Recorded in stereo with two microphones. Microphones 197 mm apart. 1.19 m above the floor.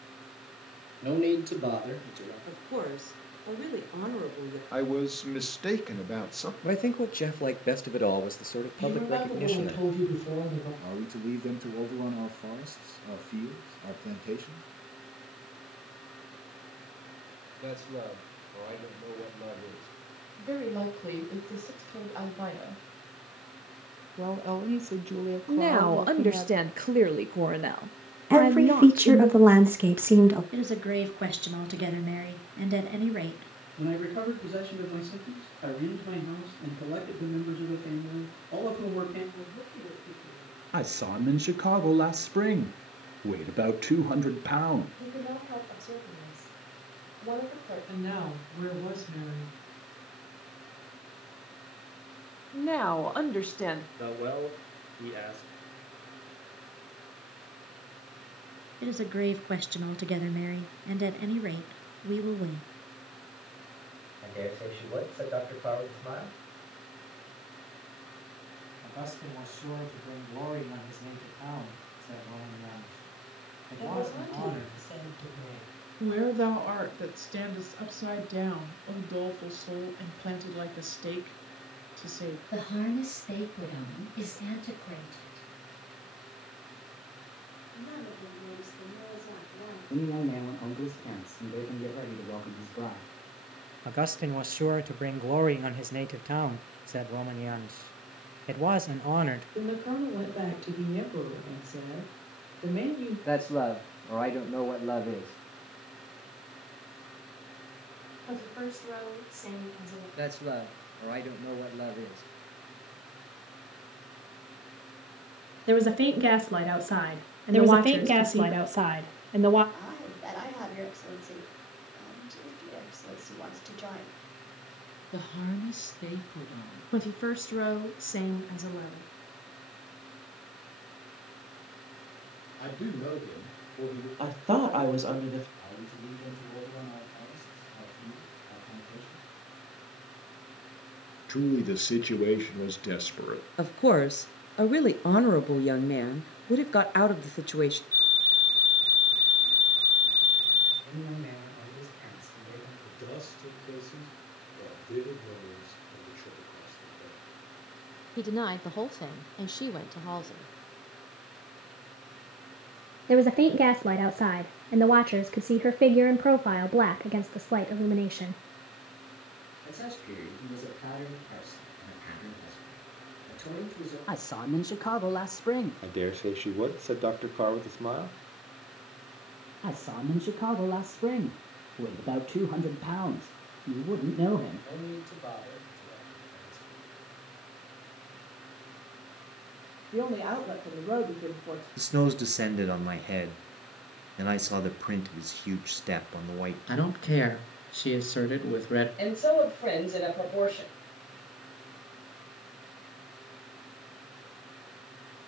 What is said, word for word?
No need to bother, would you like? Of course. A really honorable young... I was mistaken about something. But I think what Jeff liked best of it all was the sort of public recognition that... told you before about... Are we to leave them to overrun our forests, our fields, our plantations? That's love, or I don't know what love is. Very likely it's the six-toed albino. Well, Ellen, said Julia Clark. Now, understand at... clearly, Coronel. Every feature of the landscape seemed... It is a grave question altogether, Mary, and at any rate... When I recovered possession of my symptoms, I ran to my house and collected the members of the family, all of whom were pamphled. I saw him in Chicago last spring. Weighed about two hundred pounds. You could not help observing this. One of the clerks... And now, where was Mary? Now, understand... Not well? He asked. It is a grave question altogether, Mary, and at any rate, we will wait. I dare say she would, said Doctor Carr with a smile. Augustine was sure to bring glory on his native town, said Roman Rams. It was an honor, said Debray. Where thou art that standest upside down, O doleful soul, and planted like a stake, to say, the harness they put on is antiquated. None of them noticed the Noah's Ark light. Then the young man went home to his parents and bade them get ready to welcome his bride. Augustine was sure to bring glory on his native town, said Roman Janus. It was an honor. Then the colonel went back to the emperor and said, the man you... That's love, or I don't know what love is. Of the first row, sing as a... That's love, or I don't know what love is. There was a faint gaslight outside, and there the was a faint gaslight outside, and the wa... I bet I have, Your Excellency, and if Your Excellency wants to join. The harness they put on. Twenty-first row, same as eleven. I do know him, for he... I thought I was under the... Are we to leave them to overrun our forests, our fields, our plantations? Truly the situation was desperate. Of course, a really honorable young man would have got out of the situation. Then the young man went home to his parents and bade them... The dust in places brought vivid memories of the trip across the plain. He denied the whole thing, and she went to Halsey. There was a faint gaslight outside, and the watchers could see her figure and profile black against the slight illumination. At such period, he was a pattern parson and a pattern husband. According to his own... I saw him in Chicago last spring. I dare say she would, said Doctor Carr with a smile. I saw him in Chicago last spring. Weighed about two hundred pounds. You wouldn't know him. No need to bother. The only outlet from the road was in Fort... The snows descended on my head, and I saw the print of his huge step on the white... I don't care, she asserted with red... And so of friends in a proportion.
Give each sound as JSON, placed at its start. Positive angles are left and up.
{"t": 1.0, "sound": "a man speaking", "side_deg": -45, "distance_m": 2.0}
{"t": 2.5, "sound": "a woman speaking", "side_deg": -75, "distance_m": 1.9}
{"t": 4.7, "sound": "a man speaking", "side_deg": 0, "distance_m": 1.4}
{"t": 6.6, "sound": "a man speaking", "side_deg": 45, "distance_m": 0.8}
{"t": 8.8, "sound": "a woman speaking", "side_deg": 35, "distance_m": 6.5}
{"t": 10.8, "sound": "a man speaking", "side_deg": -50, "distance_m": 0.9}
{"t": 17.6, "sound": "a man speaking", "side_deg": -35, "distance_m": 2.5}
{"t": 20.4, "sound": "a woman speaking", "side_deg": -10, "distance_m": 5.5}
{"t": 24.2, "sound": "a woman speaking", "side_deg": -35, "distance_m": 1.0}
{"t": 25.5, "sound": "a woman speaking", "side_deg": -45, "distance_m": 0.5}
{"t": 28.3, "sound": "a woman speaking", "side_deg": -10, "distance_m": 1.0}
{"t": 30.5, "sound": "a woman speaking", "side_deg": -65, "distance_m": 1.6}
{"t": 33.8, "sound": "a man speaking", "side_deg": -55, "distance_m": 3.5}
{"t": 39.3, "sound": "a woman speaking", "side_deg": 55, "distance_m": 6.5}
{"t": 40.7, "sound": "a man speaking", "side_deg": -60, "distance_m": 0.9}
{"t": 45.0, "sound": "a woman speaking", "side_deg": -60, "distance_m": 5.0}
{"t": 47.9, "sound": "a woman speaking", "side_deg": -50, "distance_m": 4.5}
{"t": 52.5, "sound": "a woman speaking", "side_deg": 10, "distance_m": 1.0}
{"t": 54.0, "sound": "a man speaking", "side_deg": -55, "distance_m": 1.8}
{"t": 58.8, "sound": "a woman speaking", "side_deg": -65, "distance_m": 0.8}
{"t": 64.2, "sound": "a man speaking", "side_deg": -10, "distance_m": 6.0}
{"t": 68.8, "sound": "a man speaking", "side_deg": -15, "distance_m": 6.5}
{"t": 73.8, "sound": "a woman speaking", "side_deg": 35, "distance_m": 6.5}
{"t": 76.0, "sound": "a woman speaking", "side_deg": -90, "distance_m": 1.5}
{"t": 82.5, "sound": "a woman speaking", "side_deg": 50, "distance_m": 7.0}
{"t": 87.7, "sound": "a woman speaking", "side_deg": 85, "distance_m": 3.5}
{"t": 89.9, "sound": "a man speaking", "side_deg": 30, "distance_m": 1.4}
{"t": 93.8, "sound": "a man speaking", "side_deg": -45, "distance_m": 0.6}
{"t": 99.5, "sound": "a woman speaking", "side_deg": -35, "distance_m": 3.5}
{"t": 103.2, "sound": "a man speaking", "side_deg": 5, "distance_m": 1.1}
{"t": 108.3, "sound": "a woman speaking", "side_deg": -5, "distance_m": 4.5}
{"t": 110.2, "sound": "a man speaking", "side_deg": -60, "distance_m": 0.9}
{"t": 115.7, "sound": "a woman speaking", "side_deg": -85, "distance_m": 1.2}
{"t": 117.5, "sound": "a woman speaking", "side_deg": -35, "distance_m": 0.9}
{"t": 119.7, "sound": "a woman speaking", "side_deg": 0, "distance_m": 3.0}
{"t": 125.1, "sound": "a woman speaking", "side_deg": 70, "distance_m": 1.1}
{"t": 126.9, "sound": "a woman speaking", "side_deg": 80, "distance_m": 1.4}
{"t": 132.6, "sound": "a man speaking", "side_deg": 55, "distance_m": 6.5}
{"t": 134.2, "sound": "a woman speaking", "side_deg": -35, "distance_m": 1.6}
{"t": 135.6, "sound": "a man speaking", "side_deg": 35, "distance_m": 6.5}
{"t": 141.3, "sound": "a man speaking", "side_deg": 70, "distance_m": 0.9}
{"t": 143.6, "sound": "a woman speaking", "side_deg": 65, "distance_m": 0.7}
{"t": 147.9, "sound": "a fire alarm", "side_deg": 50, "distance_m": 4.0}
{"t": 150.8, "sound": "a man speaking", "side_deg": -60, "distance_m": 5.5}
{"t": 152.8, "sound": "a man speaking", "side_deg": 50, "distance_m": 3.0}
{"t": 158.2, "sound": "a woman speaking", "side_deg": 20, "distance_m": 0.6}
{"t": 163.1, "sound": "a woman speaking", "side_deg": -50, "distance_m": 0.5}
{"t": 169.7, "sound": "a man speaking", "side_deg": 60, "distance_m": 7.5}
{"t": 174.1, "sound": "a man speaking", "side_deg": 20, "distance_m": 0.9}
{"t": 175.8, "sound": "a man speaking", "side_deg": -35, "distance_m": 1.0}
{"t": 179.6, "sound": "a man speaking", "side_deg": -35, "distance_m": 1.0}
{"t": 184.6, "sound": "a man speaking", "side_deg": 20, "distance_m": 5.0}
{"t": 189.9, "sound": "a woman speaking", "side_deg": -30, "distance_m": 1.9}
{"t": 191.8, "sound": "a man speaking", "side_deg": -60, "distance_m": 0.9}
{"t": 196.7, "sound": "a man speaking", "side_deg": 80, "distance_m": 1.2}
{"t": 199.0, "sound": "a man speaking", "side_deg": 40, "distance_m": 6.0}